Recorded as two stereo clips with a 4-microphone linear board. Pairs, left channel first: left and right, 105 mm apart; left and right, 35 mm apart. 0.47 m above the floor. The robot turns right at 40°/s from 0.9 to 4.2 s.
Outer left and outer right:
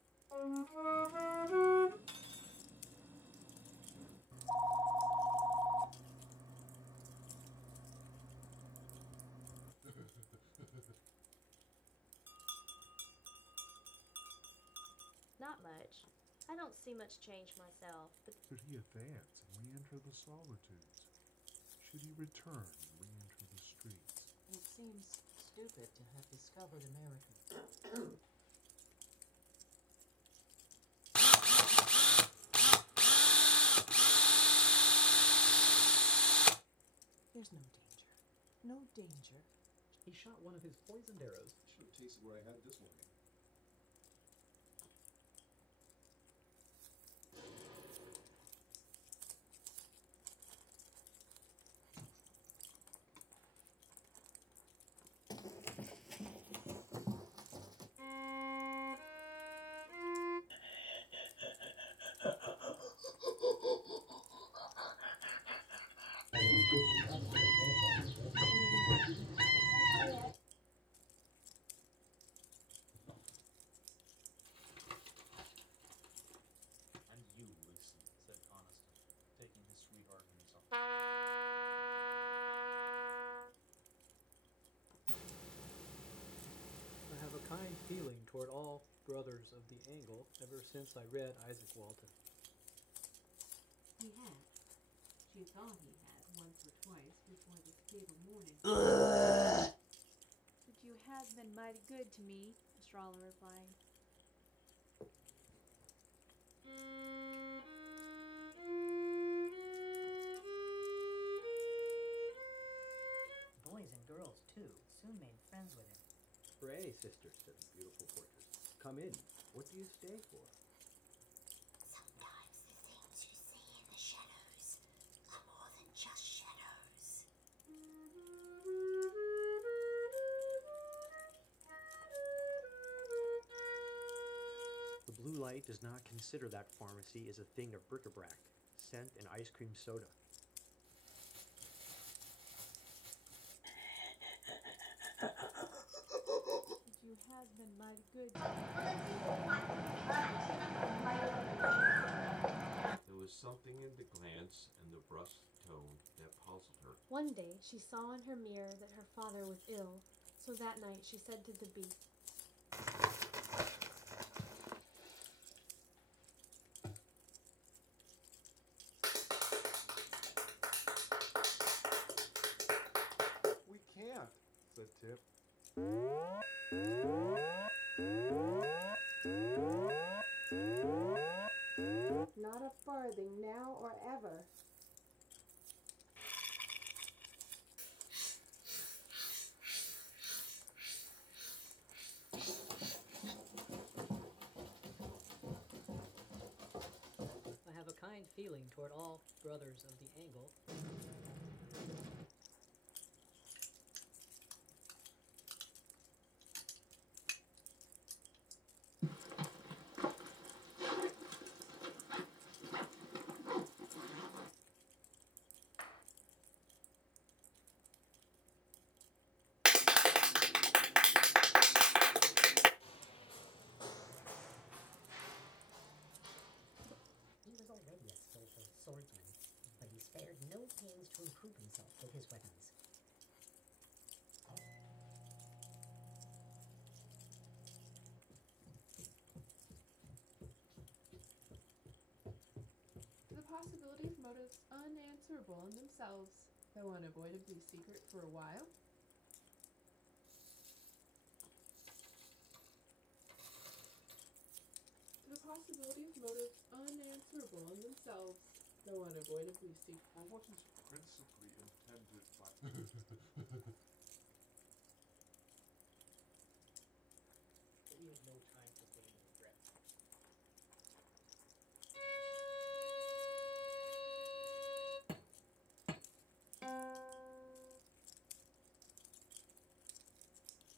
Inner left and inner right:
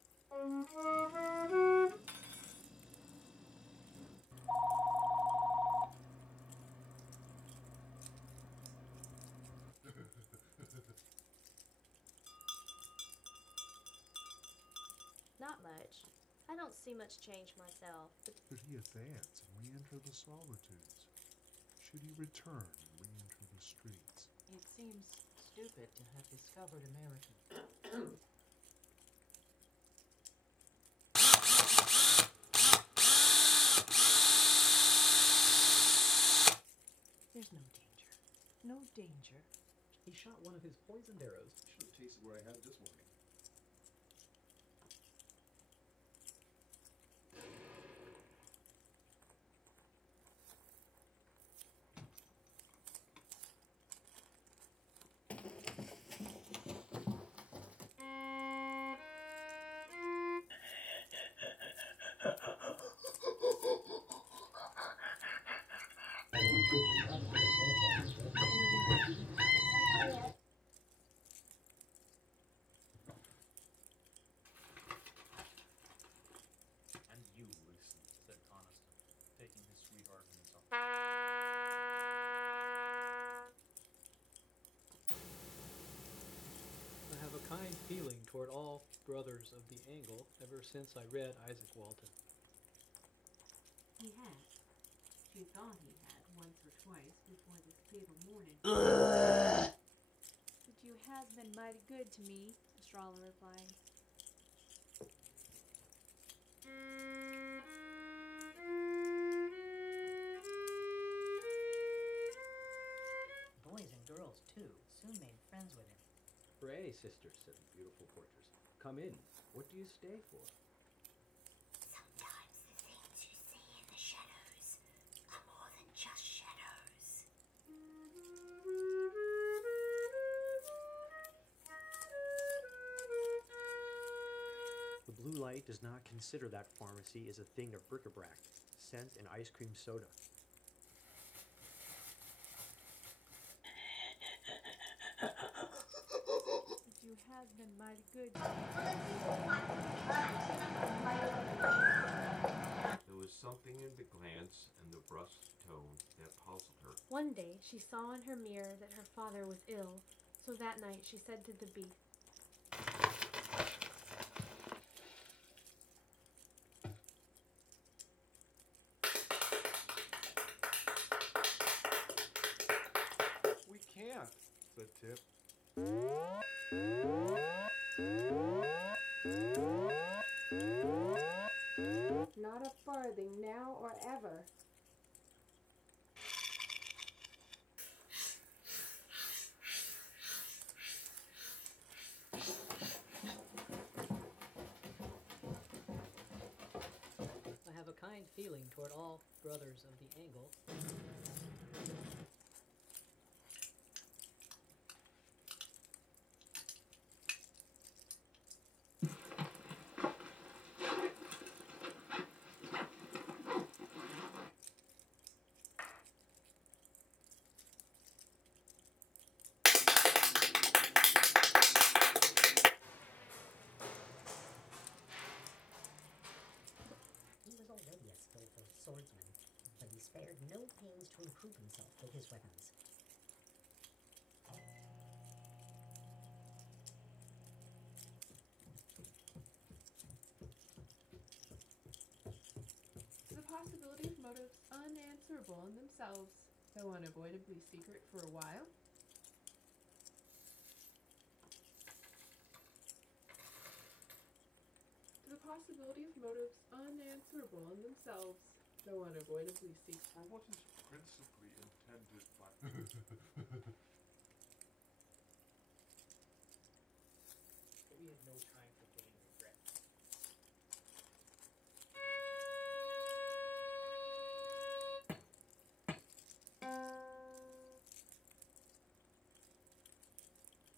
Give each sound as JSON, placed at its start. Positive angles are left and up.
{"t": 0.3, "sound": "a flute", "azimuth_deg": 165, "distance_m": 1.9}
{"t": 2.1, "sound": "cutlery clinking", "side_deg": -65, "distance_m": 1.6}
{"t": 4.3, "sound": "a phone ringing", "side_deg": -35, "distance_m": 1.1}
{"t": 9.8, "sound": "laughter", "side_deg": -65, "distance_m": 6.0}
{"t": 12.3, "sound": "a bell", "side_deg": -20, "distance_m": 0.6}
{"t": 15.4, "sound": "a woman speaking", "side_deg": 10, "distance_m": 1.2}
{"t": 18.5, "sound": "a man speaking", "side_deg": -20, "distance_m": 0.8}
{"t": 24.5, "sound": "a woman speaking", "side_deg": 40, "distance_m": 1.6}
{"t": 27.5, "sound": "a cough", "side_deg": -35, "distance_m": 1.2}
{"t": 31.1, "sound": "a drill", "side_deg": 10, "distance_m": 0.7}
{"t": 37.3, "sound": "a woman speaking", "side_deg": 45, "distance_m": 0.9}
{"t": 40.1, "sound": "a man speaking", "side_deg": -5, "distance_m": 1.5}
{"t": 41.6, "sound": "a man speaking", "side_deg": -50, "distance_m": 3.5}
{"t": 47.2, "sound": "an explosion", "side_deg": -45, "distance_m": 6.0}
{"t": 51.9, "sound": "a thud", "side_deg": -30, "distance_m": 2.0}
{"t": 55.3, "sound": "running footsteps", "side_deg": 45, "distance_m": 0.6}
{"t": 58.0, "sound": "a violin", "side_deg": -25, "distance_m": 1.2}
{"t": 60.5, "sound": "laughter", "side_deg": 60, "distance_m": 1.4}
{"t": 66.3, "sound": "a scream", "side_deg": -55, "distance_m": 6.5}
{"t": 72.9, "sound": "a drawer", "side_deg": 80, "distance_m": 1.6}
{"t": 74.5, "sound": "tapping", "side_deg": -65, "distance_m": 3.5}
{"t": 77.1, "sound": "a man speaking", "side_deg": -45, "distance_m": 3.0}
{"t": 80.7, "sound": "a trumpet", "side_deg": -55, "distance_m": 0.8}
{"t": 85.1, "sound": "a hiss", "side_deg": 10, "distance_m": 0.9}
{"t": 87.1, "sound": "a man speaking", "side_deg": 30, "distance_m": 1.2}
{"t": 94.0, "sound": "a woman speaking", "side_deg": -65, "distance_m": 6.5}
{"t": 98.6, "sound": "a scream", "side_deg": 30, "distance_m": 2.5}
{"t": 100.7, "sound": "a woman speaking", "side_deg": 10, "distance_m": 1.0}
{"t": 105.0, "sound": "a finger snap", "side_deg": 40, "distance_m": 1.6}
{"t": 106.6, "sound": "a violin", "side_deg": -65, "distance_m": 1.5}
{"t": 113.6, "sound": "a man speaking", "side_deg": 20, "distance_m": 1.8}
{"t": 116.6, "sound": "a man speaking", "side_deg": 20, "distance_m": 0.9}
{"t": 121.8, "sound": "whispering", "side_deg": -45, "distance_m": 2.0}
{"t": 127.7, "sound": "a flute", "side_deg": -60, "distance_m": 5.5}
{"t": 133.5, "sound": "a violin", "side_deg": -55, "distance_m": 1.8}
{"t": 135.1, "sound": "a man speaking", "side_deg": 10, "distance_m": 0.7}
{"t": 140.8, "sound": "tearing paper", "side_deg": -70, "distance_m": 3.5}
{"t": 143.6, "sound": "laughter", "side_deg": 30, "distance_m": 1.2}
{"t": 146.9, "sound": "a woman speaking", "side_deg": 50, "distance_m": 1.0}
{"t": 148.3, "sound": "a bird", "side_deg": -10, "distance_m": 0.7}
{"t": 153.1, "sound": "a man speaking", "side_deg": -65, "distance_m": 4.0}
{"t": 157.1, "sound": "a woman speaking", "side_deg": -45, "distance_m": 1.6}
{"t": 162.7, "sound": "tapping", "side_deg": -30, "distance_m": 0.8}
{"t": 164.2, "sound": "a splash", "side_deg": 40, "distance_m": 1.8}
{"t": 169.0, "sound": "a clap", "side_deg": -40, "distance_m": 1.3}
{"t": 173.7, "sound": "a man speaking", "side_deg": 35, "distance_m": 1.0}
{"t": 175.8, "sound": "an alarm", "side_deg": 25, "distance_m": 0.5}
{"t": 182.4, "sound": "a woman speaking", "side_deg": -35, "distance_m": 1.0}
{"t": 186.2, "sound": "a whoosh", "side_deg": 20, "distance_m": 0.6}
{"t": 187.8, "sound": "a bird", "side_deg": -50, "distance_m": 3.5}
{"t": 192.3, "sound": "running footsteps", "side_deg": -60, "distance_m": 1.3}
{"t": 197.7, "sound": "a man speaking", "side_deg": 0, "distance_m": 1.4}
{"t": 200.7, "sound": "an explosion", "side_deg": -40, "distance_m": 3.0}
{"t": 203.0, "sound": "crushing", "side_deg": -30, "distance_m": 2.5}
{"t": 209.0, "sound": "a zipper", "side_deg": -40, "distance_m": 3.0}
{"t": 215.8, "sound": "a clap", "side_deg": 60, "distance_m": 2.0}
{"t": 219.7, "sound": "a clap", "side_deg": -10, "distance_m": 0.6}
{"t": 222.8, "sound": "footsteps", "side_deg": 80, "distance_m": 2.5}
{"t": 227.4, "sound": "a man speaking", "side_deg": 5, "distance_m": 2.0}
{"t": 234.4, "sound": "a microwave", "side_deg": -40, "distance_m": 2.5}
{"t": 238.3, "sound": "running footsteps", "side_deg": -50, "distance_m": 5.0}
{"t": 243.3, "sound": "a woman speaking", "side_deg": -40, "distance_m": 3.5}
{"t": 250.2, "sound": "a dropped coin", "side_deg": -70, "distance_m": 3.5}
{"t": 255.2, "sound": "a woman speaking", "side_deg": -60, "distance_m": 5.5}
{"t": 260.1, "sound": "a man speaking", "side_deg": 40, "distance_m": 2.5}
{"t": 262.6, "sound": "laughter", "side_deg": -70, "distance_m": 3.0}
{"t": 267.9, "sound": "a man speaking", "side_deg": -60, "distance_m": 5.5}
{"t": 271.9, "sound": "a violin", "side_deg": 80, "distance_m": 1.3}
{"t": 275.1, "sound": "hammering", "side_deg": -60, "distance_m": 5.5}
{"t": 276.6, "sound": "a guitar", "side_deg": -10, "distance_m": 1.3}